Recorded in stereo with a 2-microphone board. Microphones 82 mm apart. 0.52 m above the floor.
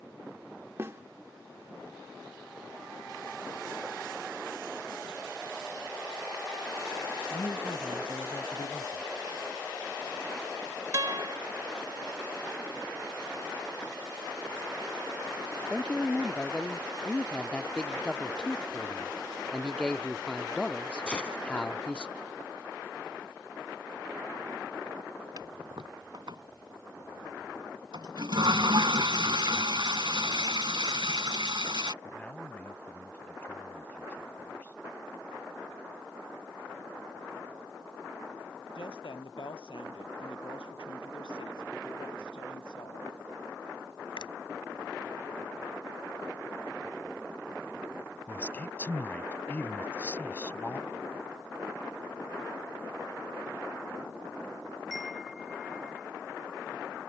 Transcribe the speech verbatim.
Don't you remember when you had that big double tooth pulled and he gave you five dollars? How he's... Just then the bell sounded, and the girls returned to their seats with their doors still inside. To escape tonight, even if the sea is small.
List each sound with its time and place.
0.8 s a snare drum: 30° right (ahead or behind)
7.3 s a man speaking: 80° left
10.9 s a guitar: 45° right (ahead or behind)
15.7 s a man speaking: 15° left (ahead or behind)
21.1 s a gunshot: 15° left (ahead or behind)
25.4 s a toilet flushing: 65° right (ahead or behind)
32.0 s a man speaking: 20° left (ahead or behind)
38.8 s a woman speaking: 80° left
44.2 s a finger snap: 75° left (ahead or behind)
48.3 s a man speaking: 20° left (ahead or behind)
54.9 s a chime: 5° right (ahead or behind)